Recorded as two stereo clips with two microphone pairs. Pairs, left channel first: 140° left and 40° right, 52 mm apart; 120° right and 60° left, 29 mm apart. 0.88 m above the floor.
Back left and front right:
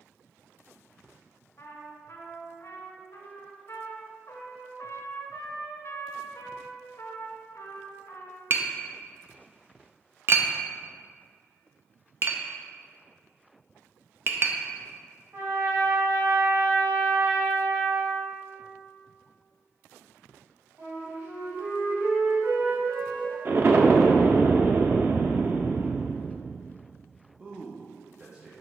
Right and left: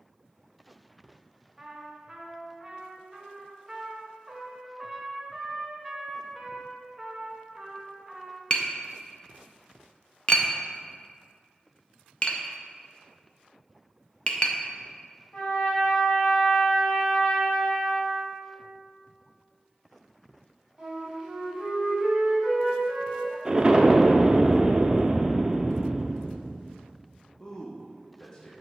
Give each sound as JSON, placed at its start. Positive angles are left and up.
{"t": 1.6, "sound": "a trumpet", "azimuth_deg": 135, "distance_m": 1.1}
{"t": 8.5, "sound": "tapping", "azimuth_deg": -70, "distance_m": 0.5}
{"t": 15.3, "sound": "a trumpet", "azimuth_deg": -75, "distance_m": 1.3}
{"t": 20.8, "sound": "a flute", "azimuth_deg": -5, "distance_m": 2.0}
{"t": 23.4, "sound": "an explosion", "azimuth_deg": 0, "distance_m": 0.6}
{"t": 27.4, "sound": "a man speaking", "azimuth_deg": -90, "distance_m": 0.7}